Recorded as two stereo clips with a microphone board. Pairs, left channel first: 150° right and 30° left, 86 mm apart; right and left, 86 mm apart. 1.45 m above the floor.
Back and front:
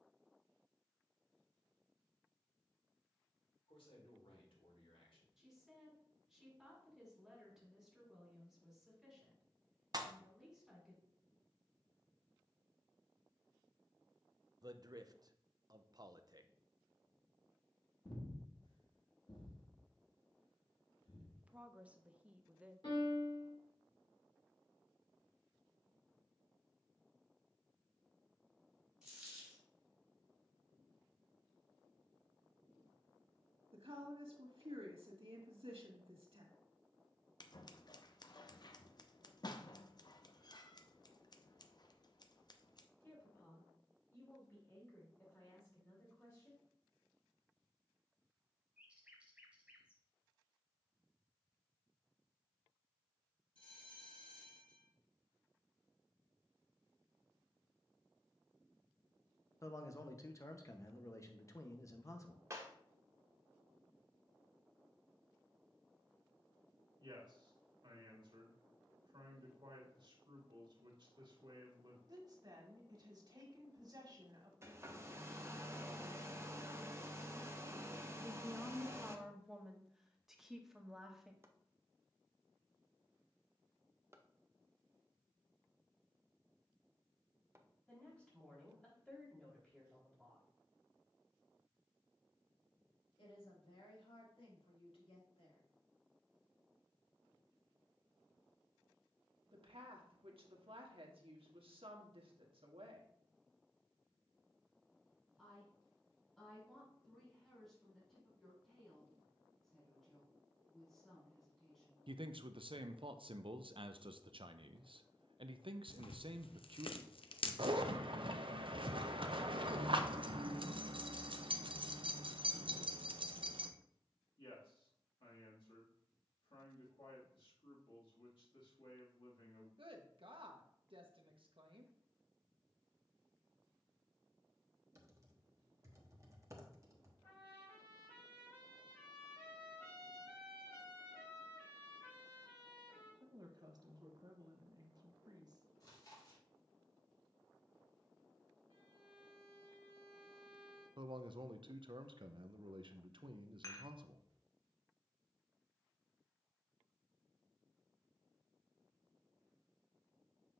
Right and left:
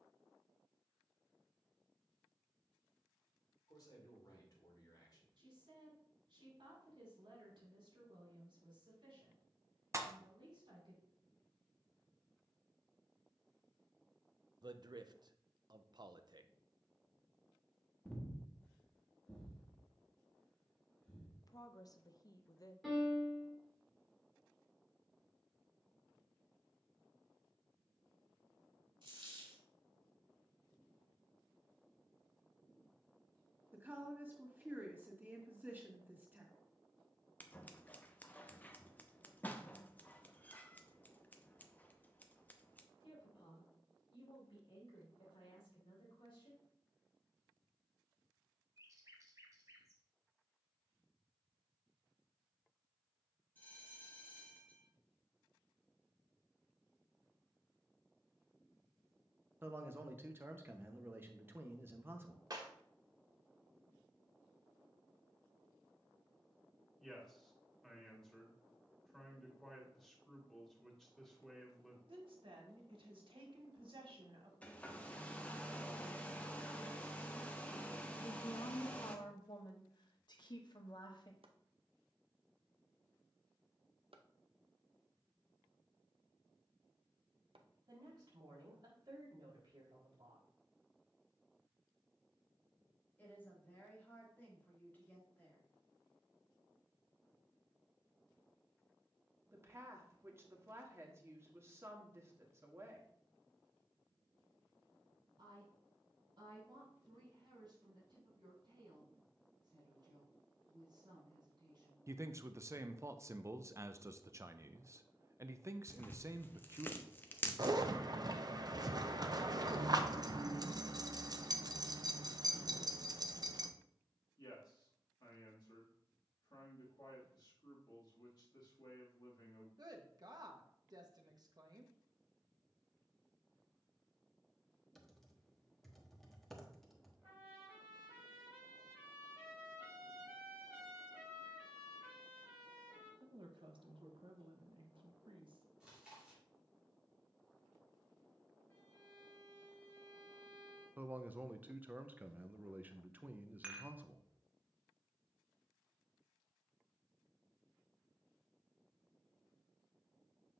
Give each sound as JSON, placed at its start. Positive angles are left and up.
{"t": 3.7, "sound": "a man speaking", "azimuth_deg": -135, "distance_m": 2.5}
{"t": 5.4, "sound": "a woman speaking", "azimuth_deg": 120, "distance_m": 4.0}
{"t": 9.9, "sound": "a pop", "azimuth_deg": 45, "distance_m": 0.6}
{"t": 14.6, "sound": "a man speaking", "azimuth_deg": 65, "distance_m": 0.5}
{"t": 18.1, "sound": "breathing", "azimuth_deg": -165, "distance_m": 1.3}
{"t": 21.4, "sound": "a woman speaking", "azimuth_deg": -45, "distance_m": 0.6}
{"t": 22.8, "sound": "a piano", "azimuth_deg": 180, "distance_m": 3.5}
{"t": 29.0, "sound": "a dropped coin", "azimuth_deg": 110, "distance_m": 3.0}
{"t": 33.7, "sound": "a woman speaking", "azimuth_deg": 20, "distance_m": 1.9}
{"t": 37.4, "sound": "scissors", "azimuth_deg": -155, "distance_m": 0.5}
{"t": 43.0, "sound": "a woman speaking", "azimuth_deg": -90, "distance_m": 2.0}
{"t": 48.8, "sound": "a bird", "azimuth_deg": 95, "distance_m": 1.4}
{"t": 53.5, "sound": "a bell", "azimuth_deg": -160, "distance_m": 4.0}
{"t": 59.6, "sound": "a man speaking", "azimuth_deg": 155, "distance_m": 0.9}
{"t": 62.5, "sound": "breaking glass", "azimuth_deg": 70, "distance_m": 1.4}
{"t": 67.0, "sound": "a man speaking", "azimuth_deg": -5, "distance_m": 1.8}
{"t": 72.1, "sound": "a woman speaking", "azimuth_deg": 70, "distance_m": 1.8}
{"t": 74.6, "sound": "a hair dryer", "azimuth_deg": -20, "distance_m": 0.7}
{"t": 78.2, "sound": "a woman speaking", "azimuth_deg": -55, "distance_m": 1.1}
{"t": 81.4, "sound": "chopping", "azimuth_deg": 90, "distance_m": 0.7}
{"t": 87.9, "sound": "a woman speaking", "azimuth_deg": 130, "distance_m": 4.0}
{"t": 93.2, "sound": "a woman speaking", "azimuth_deg": -160, "distance_m": 2.5}
{"t": 99.5, "sound": "a woman speaking", "azimuth_deg": 30, "distance_m": 1.3}
{"t": 105.4, "sound": "a woman speaking", "azimuth_deg": 120, "distance_m": 4.0}
{"t": 112.1, "sound": "a man speaking", "azimuth_deg": 35, "distance_m": 0.5}
{"t": 115.9, "sound": "tearing paper", "azimuth_deg": -155, "distance_m": 0.6}
{"t": 117.6, "sound": "a zipper", "azimuth_deg": 50, "distance_m": 0.6}
{"t": 124.4, "sound": "a man speaking", "azimuth_deg": -130, "distance_m": 2.0}
{"t": 129.8, "sound": "a woman speaking", "azimuth_deg": 45, "distance_m": 1.1}
{"t": 134.9, "sound": "typing on a keyboard", "azimuth_deg": -5, "distance_m": 1.1}
{"t": 137.2, "sound": "a trumpet", "azimuth_deg": 150, "distance_m": 4.0}
{"t": 143.2, "sound": "a woman speaking", "azimuth_deg": 70, "distance_m": 1.0}
{"t": 145.8, "sound": "chewing", "azimuth_deg": 170, "distance_m": 3.5}
{"t": 148.7, "sound": "a violin", "azimuth_deg": -155, "distance_m": 1.9}
{"t": 151.0, "sound": "a man speaking", "azimuth_deg": 20, "distance_m": 0.6}
{"t": 153.6, "sound": "dishes clattering", "azimuth_deg": 165, "distance_m": 0.9}